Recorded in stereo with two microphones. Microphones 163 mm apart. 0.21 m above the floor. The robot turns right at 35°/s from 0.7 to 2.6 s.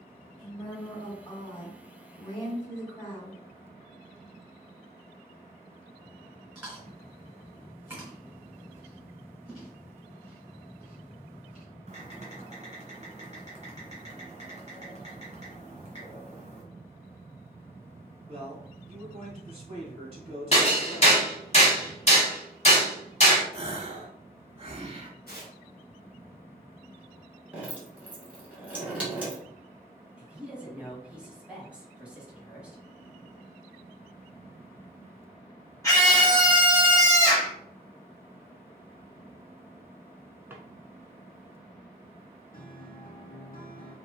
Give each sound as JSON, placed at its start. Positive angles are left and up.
{"t": 0.4, "sound": "a woman speaking", "azimuth_deg": 85, "distance_m": 1.9}
{"t": 6.5, "sound": "chewing", "side_deg": -10, "distance_m": 2.0}
{"t": 11.9, "sound": "typing on a keyboard", "side_deg": -45, "distance_m": 1.7}
{"t": 18.3, "sound": "a man speaking", "side_deg": -40, "distance_m": 1.5}
{"t": 20.5, "sound": "hammering", "side_deg": 40, "distance_m": 0.8}
{"t": 23.5, "sound": "a gasp", "side_deg": -40, "distance_m": 0.6}
{"t": 25.3, "sound": "tearing paper", "side_deg": 70, "distance_m": 1.0}
{"t": 27.5, "sound": "dripping", "side_deg": -10, "distance_m": 1.2}
{"t": 30.2, "sound": "a woman speaking", "side_deg": -5, "distance_m": 1.0}
{"t": 35.8, "sound": "a scream", "side_deg": 20, "distance_m": 1.2}
{"t": 40.5, "sound": "a drawer", "side_deg": -15, "distance_m": 0.6}
{"t": 42.5, "sound": "a guitar", "side_deg": 60, "distance_m": 0.7}